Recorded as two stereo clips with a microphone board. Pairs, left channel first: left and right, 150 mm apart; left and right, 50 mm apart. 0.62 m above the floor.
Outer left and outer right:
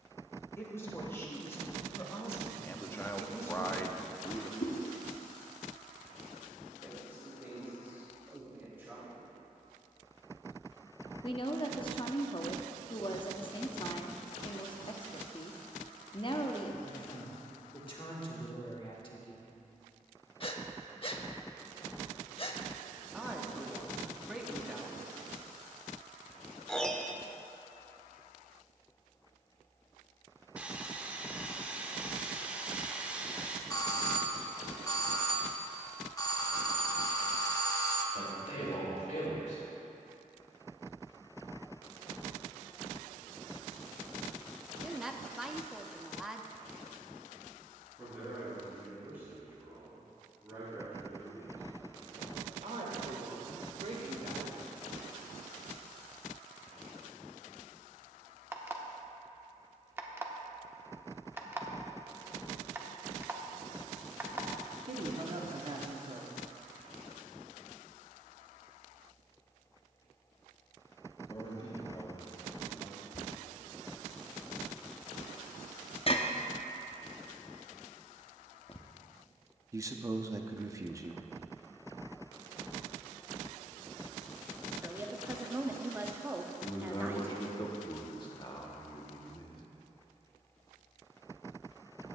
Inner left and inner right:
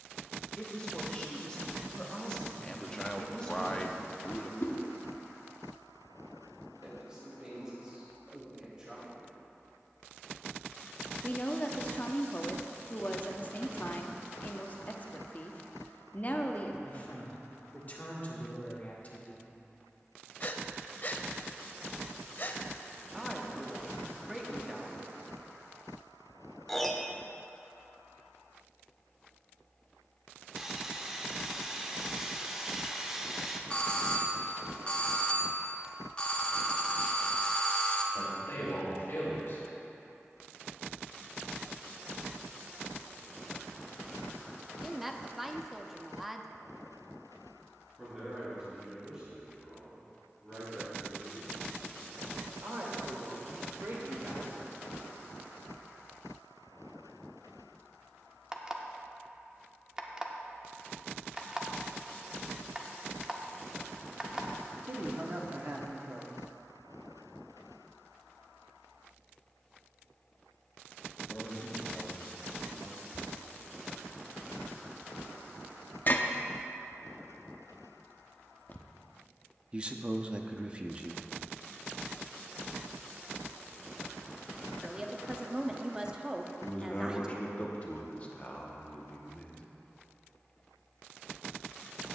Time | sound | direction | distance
0.6 | a woman speaking | 20° left (ahead or behind) | 2 m
2.6 | a man speaking | 15° left (ahead or behind) | 0.7 m
4.6 | a whoosh | 65° left (ahead or behind) | 1.7 m
6.8 | a man speaking | 15° right (ahead or behind) | 2.5 m
11.2 | a woman speaking | 35° left (ahead or behind) | 0.7 m
16.8 | a man speaking | 35° left (ahead or behind) | 1.7 m
20.4 | breathing | 40° left (ahead or behind) | 0.7 m
23.1 | a man speaking | 5° right (ahead or behind) | 1.0 m
26.7 | a piano | 5° left (ahead or behind) | 0.6 m
30.6 | sawing | 10° right (ahead or behind) | 0.8 m
33.7 | a doorbell | 25° left (ahead or behind) | 1.0 m
38.1 | a man speaking | 60° left (ahead or behind) | 2.5 m
44.8 | a woman speaking | 5° right (ahead or behind) | 0.6 m
48.0 | a man speaking | 15° right (ahead or behind) | 3.5 m
52.6 | a man speaking | 55° right (ahead or behind) | 2.5 m
58.5 | an alarm clock | 15° right (ahead or behind) | 0.8 m
64.9 | a man speaking | 45° right (ahead or behind) | 1.1 m
71.3 | a man speaking | 30° left (ahead or behind) | 1.8 m
73.1 | knocking | 40° left (ahead or behind) | 0.6 m
79.7 | a man speaking | 25° right (ahead or behind) | 0.6 m
84.8 | a woman speaking | 15° right (ahead or behind) | 0.7 m
86.6 | a man speaking | 30° left (ahead or behind) | 1.2 m